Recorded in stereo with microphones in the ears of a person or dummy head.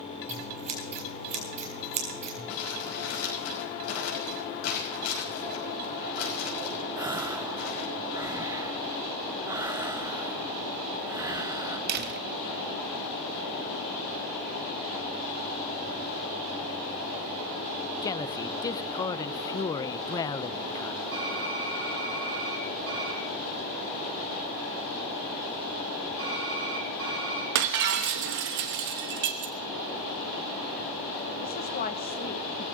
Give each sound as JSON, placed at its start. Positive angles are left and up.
{"t": 0.3, "sound": "scissors", "side_deg": -35, "distance_m": 3.5}
{"t": 2.5, "sound": "crumpling", "side_deg": 80, "distance_m": 5.5}
{"t": 7.0, "sound": "a gasp", "side_deg": -15, "distance_m": 0.9}
{"t": 11.9, "sound": "a door slam", "side_deg": -50, "distance_m": 1.8}
{"t": 18.0, "sound": "a man speaking", "side_deg": 20, "distance_m": 0.5}
{"t": 21.1, "sound": "typing on a keyboard", "side_deg": -65, "distance_m": 2.5}
{"t": 27.6, "sound": "breaking glass", "side_deg": -50, "distance_m": 0.9}
{"t": 31.4, "sound": "a woman speaking", "side_deg": 45, "distance_m": 1.5}